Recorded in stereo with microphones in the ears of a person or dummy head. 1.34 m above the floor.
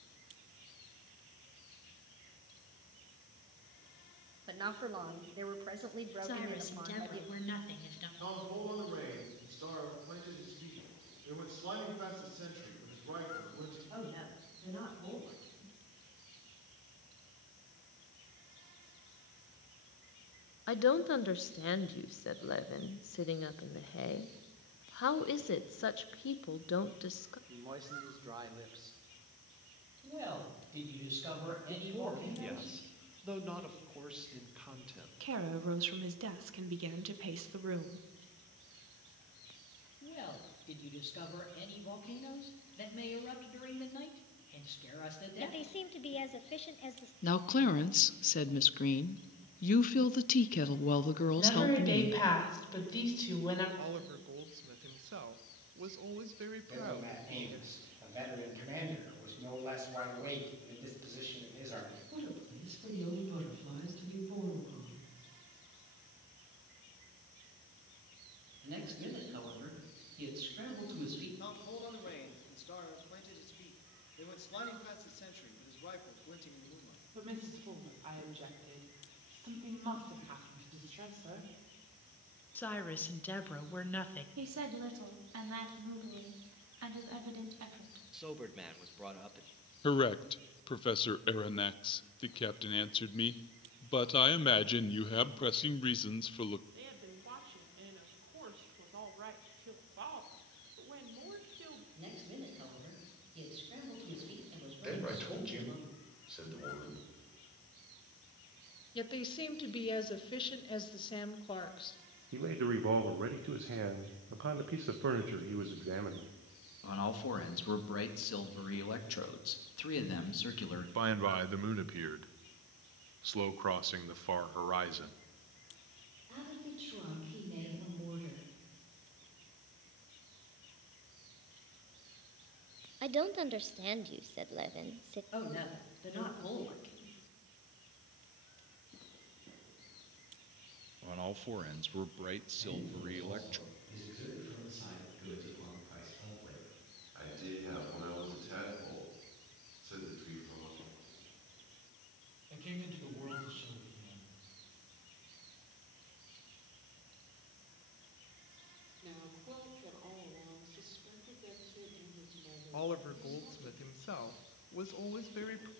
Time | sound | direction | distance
4.5 | a woman speaking | 25° right (ahead or behind) | 1.5 m
6.2 | a woman speaking | 45° left (ahead or behind) | 2.5 m
8.2 | a man speaking | 80° right | 5 m
13.9 | a woman speaking | 25° right (ahead or behind) | 9.5 m
20.7 | a woman speaking | 60° left (ahead or behind) | 0.8 m
27.5 | a man speaking | 25° right (ahead or behind) | 1.9 m
30.0 | a man speaking | 20° right (ahead or behind) | 7.5 m
31.7 | a man speaking | 10° right (ahead or behind) | 2 m
35.2 | a woman speaking | 75° right (ahead or behind) | 1.3 m
40.0 | a man speaking | 45° left (ahead or behind) | 2 m
45.4 | a woman speaking | 25° left (ahead or behind) | 0.8 m
47.2 | a woman speaking | 40° left (ahead or behind) | 0.6 m
51.4 | a woman speaking | 25° left (ahead or behind) | 4.5 m
53.8 | a woman speaking | 65° right (ahead or behind) | 1.1 m
56.7 | a man speaking | 20° right (ahead or behind) | 7.5 m
62.1 | a woman speaking | 35° right (ahead or behind) | 8 m
68.6 | a woman speaking | 55° right (ahead or behind) | 6 m
71.4 | a man speaking | 60° left (ahead or behind) | 2.5 m
77.1 | a woman speaking | 35° right (ahead or behind) | 4 m
82.5 | a woman speaking | 10° left (ahead or behind) | 1.5 m
84.4 | a woman speaking | 85° right | 2.5 m
88.1 | a man speaking | 5° right (ahead or behind) | 1.4 m
89.8 | a man speaking | 30° left (ahead or behind) | 0.6 m
96.7 | a woman speaking | 60° right (ahead or behind) | 2 m
102.0 | a woman speaking | 35° right (ahead or behind) | 5.5 m
104.8 | a man speaking | 5° right (ahead or behind) | 6.5 m
109.0 | a woman speaking | 25° left (ahead or behind) | 1.6 m
112.3 | a man speaking | 65° right (ahead or behind) | 1.1 m
116.8 | a man speaking | 80° left | 1.6 m
121.0 | a man speaking | 75° right (ahead or behind) | 0.8 m
126.3 | a woman speaking | 40° right (ahead or behind) | 4 m
133.0 | a woman speaking | 35° right (ahead or behind) | 0.5 m
135.3 | a woman speaking | 45° left (ahead or behind) | 2.5 m
141.0 | a man speaking | 40° right (ahead or behind) | 0.6 m
142.6 | a man speaking | 65° right (ahead or behind) | 7.5 m
147.2 | a man speaking | 80° right | 6.5 m
152.5 | a man speaking | 45° right (ahead or behind) | 7.5 m
159.0 | a woman speaking | 25° right (ahead or behind) | 4.5 m
162.7 | a woman speaking | 55° left (ahead or behind) | 1.0 m